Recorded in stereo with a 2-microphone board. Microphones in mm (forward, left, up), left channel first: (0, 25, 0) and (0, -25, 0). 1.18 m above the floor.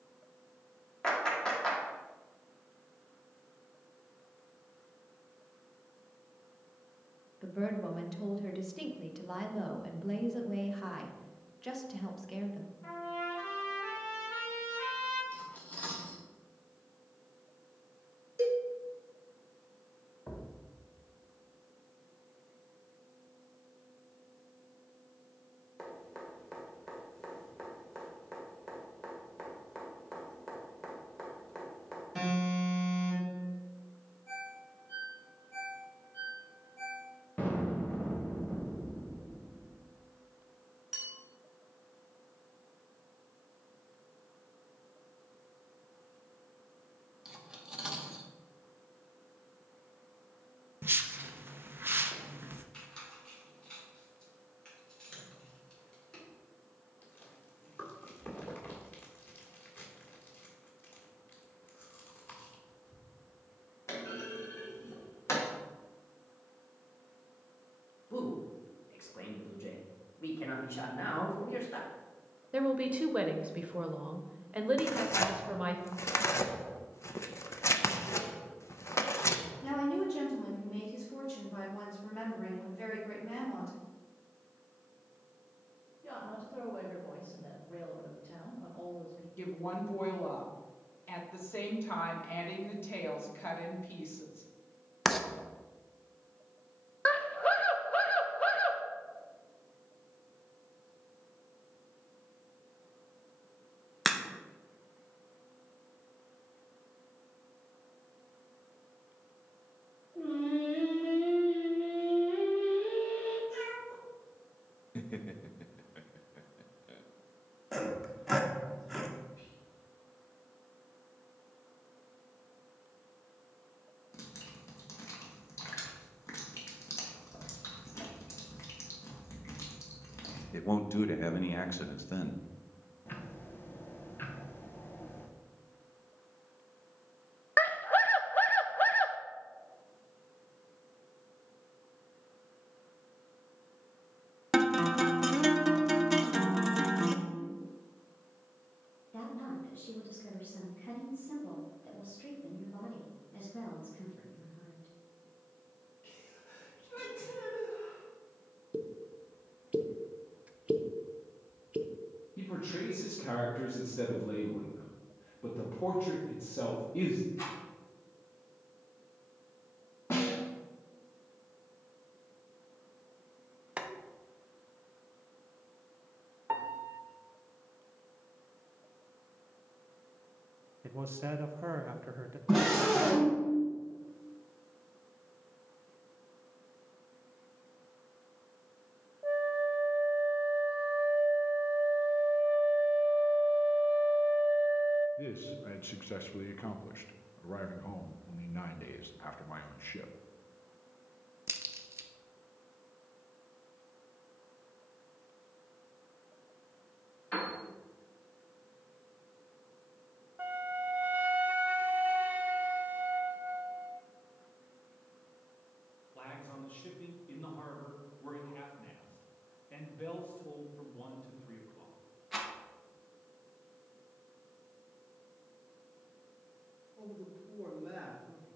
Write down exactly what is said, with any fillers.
The Bird Woman told her distinctly to lie low and blaze away high, just to help scare them. "Boo!" exclaimed the Blue Jay. "We cannot be shot now, for we are stuck." "There will be two weddings before long, and Liddy has asked for my..." Now I knew a gentleman who made his fortune by once remembering what a very great man wanted. You ought not to throw away your voice in that railroad town when all those people... "Give one boil up," at the same time adding the tails cut in pieces. It won't do to have any accidents then. That month, she will discover some cutting symbol that will strengthen your body, as well as comfort your heart. He portrays his characters instead of labeling them, but the portrait itself is... It was said of her after her death. This I had successfully accomplished, arriving home only nine days after my own ship. Flags on the shipping in the harbor were at half-mast, and bells tolled from one to three o'clock. Oh, the poor lad.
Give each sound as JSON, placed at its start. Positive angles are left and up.
{"t": 1.0, "sound": "a clap", "side_deg": 15, "distance_m": 2.5}
{"t": 7.4, "sound": "a woman speaking", "side_deg": 5, "distance_m": 1.0}
{"t": 12.8, "sound": "a trumpet", "side_deg": 80, "distance_m": 3.5}
{"t": 15.3, "sound": "cutlery clinking", "side_deg": 35, "distance_m": 1.6}
{"t": 18.4, "sound": "a cowbell", "side_deg": -65, "distance_m": 2.5}
{"t": 20.3, "sound": "a thud", "side_deg": 50, "distance_m": 1.3}
{"t": 25.8, "sound": "dripping", "side_deg": 10, "distance_m": 1.7}
{"t": 32.1, "sound": "an alarm", "side_deg": 5, "distance_m": 3.5}
{"t": 34.3, "sound": "a ringtone", "side_deg": 80, "distance_m": 3.0}
{"t": 37.4, "sound": "an explosion", "side_deg": 40, "distance_m": 1.8}
{"t": 40.9, "sound": "a bell", "side_deg": -5, "distance_m": 1.5}
{"t": 47.2, "sound": "cutlery clinking", "side_deg": -15, "distance_m": 1.0}
{"t": 50.8, "sound": "a whoosh", "side_deg": -50, "distance_m": 0.5}
{"t": 52.7, "sound": "a squeak", "side_deg": 20, "distance_m": 2.0}
{"t": 57.0, "sound": "chewing", "side_deg": 40, "distance_m": 1.6}
{"t": 63.9, "sound": "a clunk", "side_deg": 75, "distance_m": 1.5}
{"t": 68.1, "sound": "a man speaking", "side_deg": 60, "distance_m": 2.0}
{"t": 72.5, "sound": "a woman speaking", "side_deg": -30, "distance_m": 0.8}
{"t": 74.8, "sound": "tearing paper", "side_deg": 70, "distance_m": 0.5}
{"t": 79.6, "sound": "a woman speaking", "side_deg": 60, "distance_m": 2.0}
{"t": 86.0, "sound": "a woman speaking", "side_deg": 35, "distance_m": 2.5}
{"t": 89.4, "sound": "a woman speaking", "side_deg": 50, "distance_m": 1.6}
{"t": 95.0, "sound": "writing", "side_deg": 5, "distance_m": 0.6}
{"t": 97.0, "sound": "a scream", "side_deg": 30, "distance_m": 0.9}
{"t": 104.0, "sound": "a crack", "side_deg": 0, "distance_m": 0.6}
{"t": 110.2, "sound": "singing", "side_deg": 30, "distance_m": 1.9}
{"t": 113.5, "sound": "a cat meowing", "side_deg": 60, "distance_m": 3.5}
{"t": 115.0, "sound": "laughter", "side_deg": 25, "distance_m": 0.6}
{"t": 117.7, "sound": "sawing", "side_deg": 0, "distance_m": 1.0}
{"t": 119.3, "sound": "whispering", "side_deg": 85, "distance_m": 2.0}
{"t": 124.1, "sound": "dripping", "side_deg": 80, "distance_m": 1.5}
{"t": 130.5, "sound": "a man speaking", "side_deg": 60, "distance_m": 0.5}
{"t": 133.1, "sound": "ticking", "side_deg": 50, "distance_m": 0.7}
{"t": 137.6, "sound": "a scream", "side_deg": 40, "distance_m": 0.5}
{"t": 144.5, "sound": "a guitar", "side_deg": -5, "distance_m": 0.5}
{"t": 149.1, "sound": "a woman speaking", "side_deg": 45, "distance_m": 1.9}
{"t": 156.0, "sound": "a sneeze", "side_deg": 50, "distance_m": 3.0}
{"t": 158.7, "sound": "a pop", "side_deg": -30, "distance_m": 0.5}
{"t": 162.4, "sound": "a man speaking", "side_deg": 50, "distance_m": 1.2}
{"t": 167.4, "sound": "a rattle", "side_deg": 75, "distance_m": 2.0}
{"t": 170.1, "sound": "a snare drum", "side_deg": 55, "distance_m": 1.5}
{"t": 173.8, "sound": "boiling", "side_deg": -25, "distance_m": 0.7}
{"t": 176.5, "sound": "a piano", "side_deg": -60, "distance_m": 0.8}
{"t": 180.8, "sound": "a man speaking", "side_deg": -55, "distance_m": 0.5}
{"t": 182.5, "sound": "a scream", "side_deg": -5, "distance_m": 3.5}
{"t": 189.2, "sound": "a flute", "side_deg": -25, "distance_m": 0.5}
{"t": 195.2, "sound": "a man speaking", "side_deg": 55, "distance_m": 0.5}
{"t": 201.5, "sound": "a crack", "side_deg": -65, "distance_m": 0.6}
{"t": 207.3, "sound": "a piano", "side_deg": 35, "distance_m": 3.0}
{"t": 210.4, "sound": "a flute", "side_deg": -35, "distance_m": 0.5}
{"t": 216.2, "sound": "a man speaking", "side_deg": 35, "distance_m": 1.6}
{"t": 222.3, "sound": "a rattle", "side_deg": 0, "distance_m": 1.2}
{"t": 227.0, "sound": "a man speaking", "side_deg": -10, "distance_m": 2.5}